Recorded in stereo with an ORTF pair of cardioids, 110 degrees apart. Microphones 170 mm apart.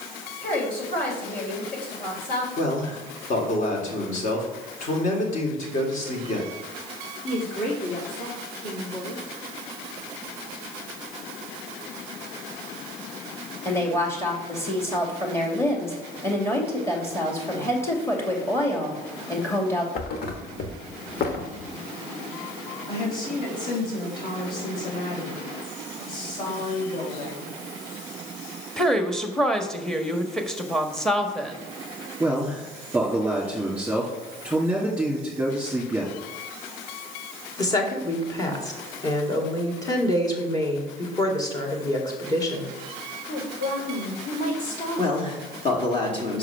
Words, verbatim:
Harry was surprised to hear you fixed upon South. Well, thought the lad to himself, 'twill never do to go to sleep yet. He is greatly upset, King Boy. And they washed off the sea salt from their limbs, and anointed themselves from head to foot with oil, and combed out. I have seen at Simpson of Tower, Cincinnati. A solemn building. Harry was surprised to hear you had fixed upon Southend. Well, thought the lad to himself, 'twill never do to go to sleep yet. The second week passed, and only ten days remained before the start of the expedition. Well, thought the lad to himself.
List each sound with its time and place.
0.4 s a woman speaking: 60° left, 4 m
2.6 s a man speaking: 45° left, 2.5 m
7.2 s a woman speaking: 50° left, 3.5 m
13.7 s a woman speaking: 15° left, 2.5 m
19.9 s a thud: 65° left, 1.4 m
22.9 s a woman speaking: 70° left, 4.5 m
28.8 s a woman speaking: 5° left, 1.2 m
32.2 s a man speaking: 10° right, 1.9 m
37.6 s a woman speaking: 20° left, 2 m
43.3 s a woman speaking: 60° left, 4 m
45.0 s a man speaking: 35° left, 2.5 m